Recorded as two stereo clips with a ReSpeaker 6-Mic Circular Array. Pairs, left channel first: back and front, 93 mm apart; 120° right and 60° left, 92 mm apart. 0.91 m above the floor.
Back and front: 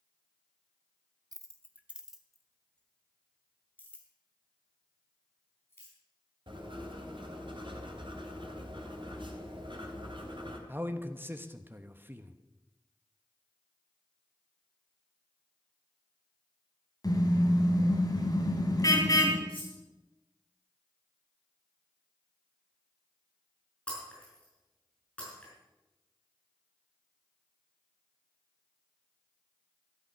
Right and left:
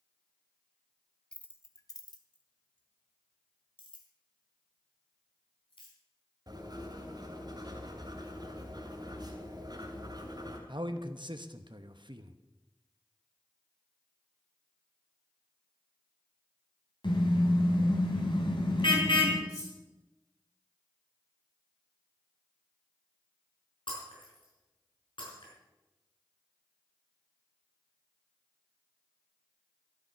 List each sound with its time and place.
1.3 s keys jangling: 40° right, 0.9 m; by 5.9 s 115° right, 5 m
6.5 s writing: 20° left, 3 m
10.7 s a man speaking: 65° left, 0.9 m
17.0 s a car horn: 135° right, 3 m
19.5 s cutlery clinking: 165° right, 6 m
23.9 s breaking glass: 105° right, 5.5 m